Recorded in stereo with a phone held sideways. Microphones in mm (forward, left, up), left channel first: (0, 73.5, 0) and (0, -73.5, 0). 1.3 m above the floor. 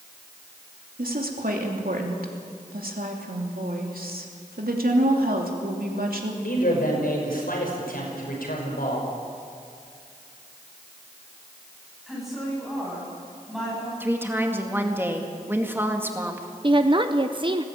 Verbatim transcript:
This is quite important, aside from voice, for the general health will be much... Neither of them made the slightest attempt to return the ball. And so you are, my... Three times in one day, Windfall and Swamp. He had not yet seen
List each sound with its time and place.
1.0 s a woman speaking: 85° right, 3 m
6.4 s a man speaking: 85° left, 6 m
12.1 s a woman speaking: centre (ahead or behind), 10 m
14.0 s a woman speaking: 15° right (ahead or behind), 2 m
16.6 s a woman speaking: 35° right (ahead or behind), 0.8 m